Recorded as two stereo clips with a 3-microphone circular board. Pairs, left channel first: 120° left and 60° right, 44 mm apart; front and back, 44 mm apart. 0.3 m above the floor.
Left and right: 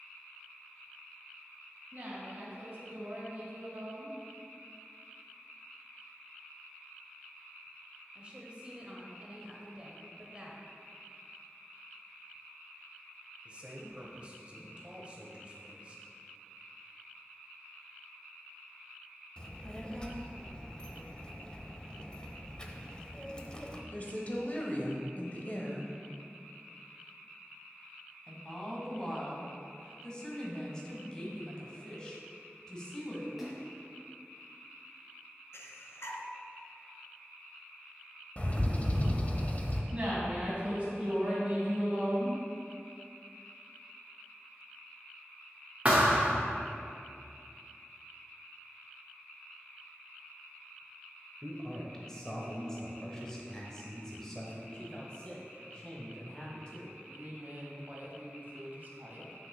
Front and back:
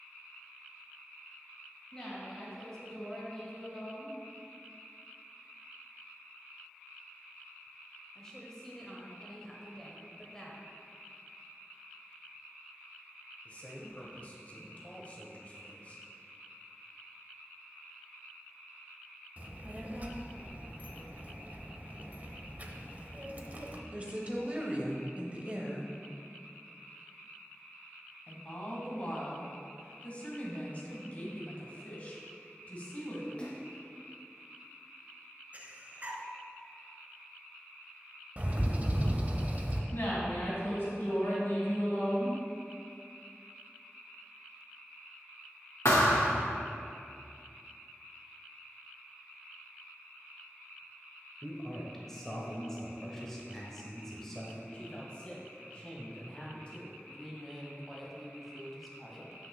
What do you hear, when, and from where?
1.9 s a woman speaking: 65° right, 1.5 m
8.2 s a woman speaking: 55° right, 1.0 m
13.4 s a man speaking: 20° right, 1.1 m
19.4 s a child speaking: 175° left, 0.7 m
23.9 s a woman speaking: 145° left, 1.1 m
28.3 s a woman speaking: 50° left, 1.6 m
33.4 s a splash: 20° left, 1.6 m
35.5 s breathing: 125° left, 0.7 m
38.4 s a bird: 155° left, 0.7 m
39.9 s a woman speaking: 5° right, 2.5 m
45.9 s a thud: 5° left, 1.9 m
51.4 s a man speaking: 65° left, 0.9 m
54.7 s a man speaking: 60° left, 1.7 m
57.1 s a woman speaking: 85° right, 1.4 m